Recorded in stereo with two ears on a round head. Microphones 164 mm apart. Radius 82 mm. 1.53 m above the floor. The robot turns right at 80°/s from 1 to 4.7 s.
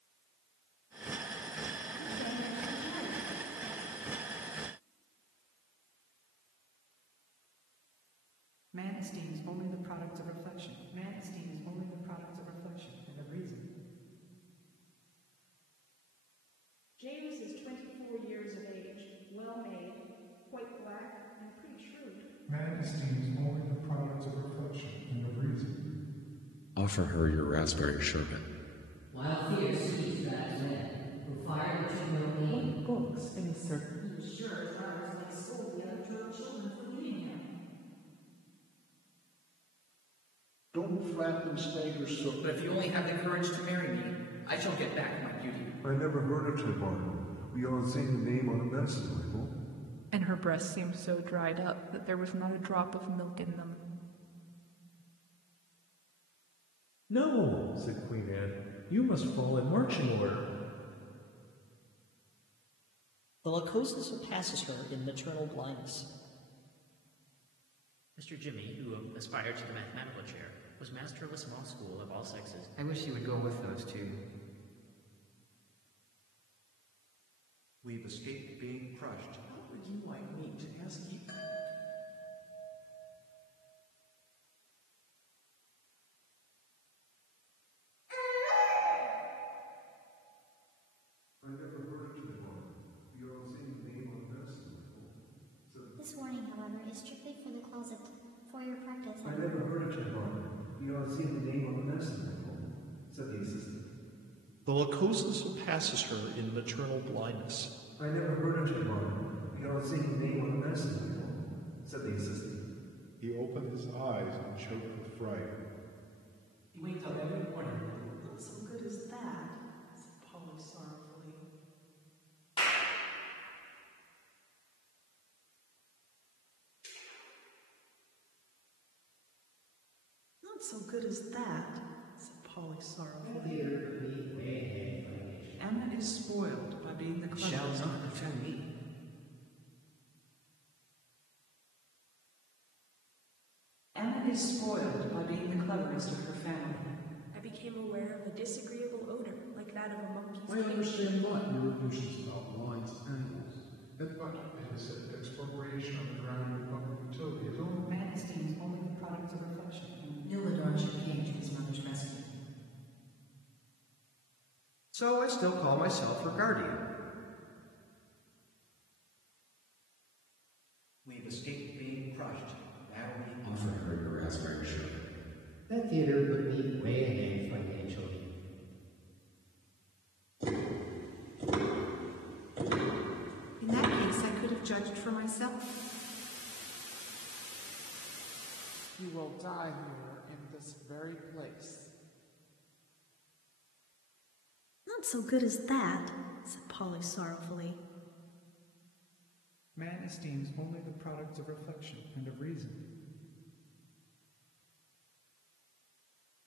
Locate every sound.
2.0 s a woman speaking: 90° left, 1.5 m; by 3.2 s 170° right, 1.5 m
8.7 s a man speaking: 80° right, 1.3 m
10.9 s a man speaking: 40° right (ahead or behind), 1.6 m
17.0 s a woman speaking: 45° left (ahead or behind), 1.0 m
22.5 s a man speaking: 35° left (ahead or behind), 4.5 m
26.8 s a man speaking: 55° left (ahead or behind), 0.5 m
29.1 s a man speaking: 65° left (ahead or behind), 3 m
32.5 s a woman speaking: 10° left (ahead or behind), 0.8 m
34.0 s a woman speaking: 75° left (ahead or behind), 2.5 m
40.7 s a man speaking: 5° left (ahead or behind), 2.5 m
42.4 s a man speaking: 55° left (ahead or behind), 1.5 m
45.8 s a man speaking: 15° left (ahead or behind), 1.2 m
50.1 s a woman speaking: 85° right, 0.5 m
57.1 s a man speaking: 75° left (ahead or behind), 0.6 m
63.5 s a man speaking: 35° left (ahead or behind), 0.6 m
68.2 s a man speaking: 60° right (ahead or behind), 0.9 m
72.8 s a man speaking: 80° right, 1.1 m
77.8 s a man speaking: 75° right (ahead or behind), 1.2 m
79.5 s a woman speaking: 70° left (ahead or behind), 1.2 m
81.3 s a chime: 60° left (ahead or behind), 2.5 m
88.1 s a baby crying: 60° left (ahead or behind), 3 m
91.4 s a man speaking: 85° left, 5.5 m
96.0 s a woman speaking: 25° right (ahead or behind), 1.2 m
99.2 s a man speaking: 35° left (ahead or behind), 4.5 m
104.7 s a man speaking: 55° right (ahead or behind), 0.7 m
108.0 s a man speaking: 25° left (ahead or behind), 3.5 m
113.2 s a man speaking: 40° right (ahead or behind), 1.4 m
116.7 s a man speaking: 20° right (ahead or behind), 4.5 m
118.2 s a woman speaking: centre (ahead or behind), 2.5 m
122.6 s a clap: 30° left (ahead or behind), 3.5 m
126.8 s crushing: 60° left (ahead or behind), 5 m
130.4 s a woman speaking: 60° right (ahead or behind), 1.1 m
133.2 s a man speaking: 65° left (ahead or behind), 3 m
135.6 s a woman speaking: 75° right (ahead or behind), 1.2 m
137.3 s a man speaking: 10° right (ahead or behind), 1.4 m
143.9 s a woman speaking: 25° left (ahead or behind), 2.5 m
147.3 s a woman speaking: 55° right (ahead or behind), 1.0 m
150.5 s a man speaking: 65° left (ahead or behind), 0.8 m
154.2 s a man speaking: 5° right (ahead or behind), 5 m
157.9 s a man speaking: 35° right (ahead or behind), 3 m
160.2 s a woman speaking: 80° left, 2 m
164.9 s a man speaking: 65° left (ahead or behind), 0.8 m
171.1 s a man speaking: 45° left (ahead or behind), 2 m
173.4 s a man speaking: 90° left, 3 m
175.7 s a man speaking: 80° right, 1.7 m
180.4 s tapping: 35° right (ahead or behind), 2.5 m
183.6 s a woman speaking: 80° left, 0.9 m
185.6 s a hiss: 70° left (ahead or behind), 2 m
189.0 s a woman speaking: 25° left (ahead or behind), 0.8 m
194.9 s a woman speaking: 65° left (ahead or behind), 0.5 m
199.8 s a man speaking: 55° left (ahead or behind), 0.8 m